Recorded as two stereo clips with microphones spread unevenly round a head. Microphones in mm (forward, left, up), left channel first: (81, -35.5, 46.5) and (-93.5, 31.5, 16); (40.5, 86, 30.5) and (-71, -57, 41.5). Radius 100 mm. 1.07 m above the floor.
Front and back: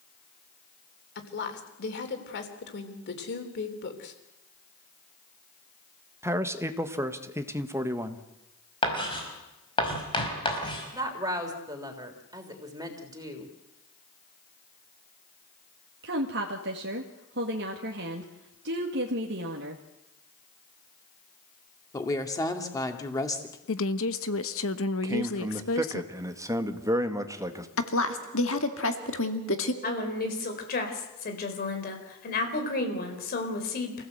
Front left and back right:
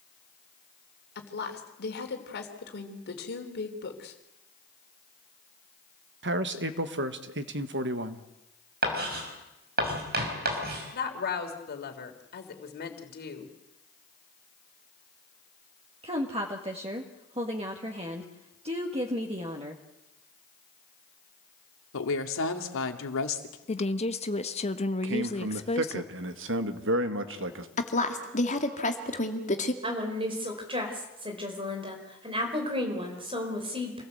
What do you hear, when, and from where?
1.1 s a woman speaking: 15° left, 3.5 m
6.2 s a man speaking: 130° right, 1.6 m
8.8 s writing: 85° right, 5.5 m
10.9 s a woman speaking: 85° left, 3.5 m
16.0 s a woman speaking: 175° left, 1.9 m
21.9 s a woman speaking: 55° left, 2 m
23.7 s a woman speaking: 5° right, 1.2 m
25.0 s a man speaking: 130° right, 1.8 m
27.8 s a woman speaking: straight ahead, 2 m
29.8 s a woman speaking: 65° right, 4.5 m